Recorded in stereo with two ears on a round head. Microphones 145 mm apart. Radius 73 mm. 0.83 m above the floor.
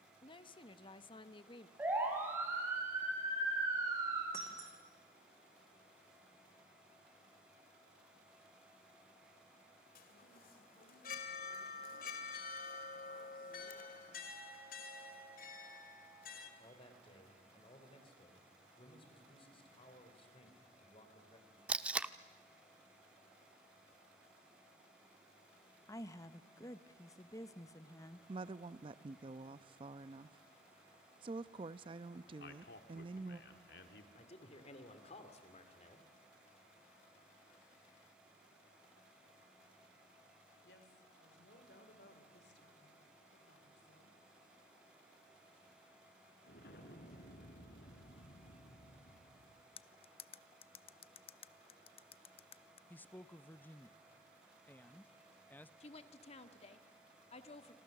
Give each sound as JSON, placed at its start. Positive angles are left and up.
{"t": 0.2, "sound": "a woman speaking", "side_deg": 30, "distance_m": 1.0}
{"t": 1.8, "sound": "a siren", "side_deg": -10, "distance_m": 5.5}
{"t": 4.3, "sound": "breaking glass", "side_deg": -15, "distance_m": 4.0}
{"t": 9.9, "sound": "a chime", "side_deg": 60, "distance_m": 2.0}
{"t": 16.6, "sound": "a man speaking", "side_deg": 35, "distance_m": 4.0}
{"t": 21.7, "sound": "tape being pulled", "side_deg": -10, "distance_m": 0.5}
{"t": 25.9, "sound": "a woman speaking", "side_deg": 20, "distance_m": 0.9}
{"t": 28.3, "sound": "a woman speaking", "side_deg": -30, "distance_m": 0.6}
{"t": 32.4, "sound": "a man speaking", "side_deg": 75, "distance_m": 2.0}
{"t": 34.1, "sound": "a man speaking", "side_deg": 40, "distance_m": 2.5}
{"t": 40.6, "sound": "a woman speaking", "side_deg": 70, "distance_m": 3.0}
{"t": 46.4, "sound": "an explosion", "side_deg": 65, "distance_m": 2.5}
{"t": 49.8, "sound": "cutlery clinking", "side_deg": 35, "distance_m": 0.5}
{"t": 52.9, "sound": "a man speaking", "side_deg": 10, "distance_m": 0.5}
{"t": 55.8, "sound": "a woman speaking", "side_deg": 40, "distance_m": 1.6}